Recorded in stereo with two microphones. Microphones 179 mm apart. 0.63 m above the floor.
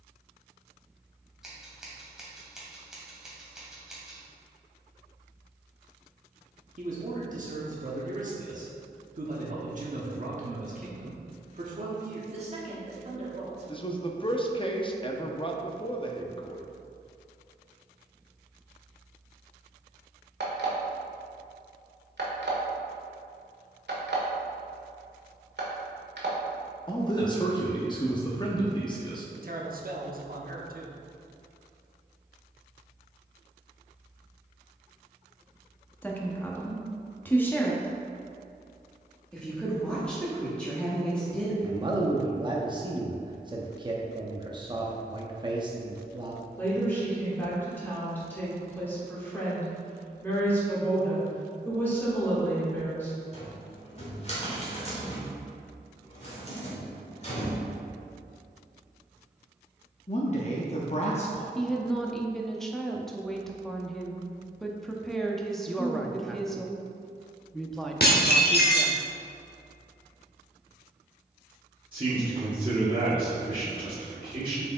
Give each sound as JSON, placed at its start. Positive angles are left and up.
{"t": 1.4, "sound": "scissors", "side_deg": -5, "distance_m": 1.9}
{"t": 6.8, "sound": "a man speaking", "side_deg": -45, "distance_m": 1.1}
{"t": 12.3, "sound": "a woman speaking", "side_deg": -35, "distance_m": 1.6}
{"t": 13.7, "sound": "a man speaking", "side_deg": 30, "distance_m": 0.6}
{"t": 20.4, "sound": "an alarm clock", "side_deg": -75, "distance_m": 1.4}
{"t": 26.9, "sound": "a man speaking", "side_deg": 25, "distance_m": 0.7}
{"t": 29.4, "sound": "a man speaking", "side_deg": -55, "distance_m": 0.9}
{"t": 36.0, "sound": "a woman speaking", "side_deg": 10, "distance_m": 0.8}
{"t": 39.3, "sound": "a woman speaking", "side_deg": 5, "distance_m": 1.1}
{"t": 41.6, "sound": "a man speaking", "side_deg": -25, "distance_m": 0.7}
{"t": 46.6, "sound": "a woman speaking", "side_deg": 10, "distance_m": 1.7}
{"t": 53.3, "sound": "a cupboard door", "side_deg": 35, "distance_m": 2.0}
{"t": 60.1, "sound": "a woman speaking", "side_deg": 40, "distance_m": 0.6}
{"t": 61.5, "sound": "a woman speaking", "side_deg": 0, "distance_m": 0.6}
{"t": 65.7, "sound": "a man speaking", "side_deg": 0, "distance_m": 0.6}
{"t": 68.0, "sound": "dishes clattering", "side_deg": 60, "distance_m": 0.9}
{"t": 71.9, "sound": "a man speaking", "side_deg": -30, "distance_m": 1.5}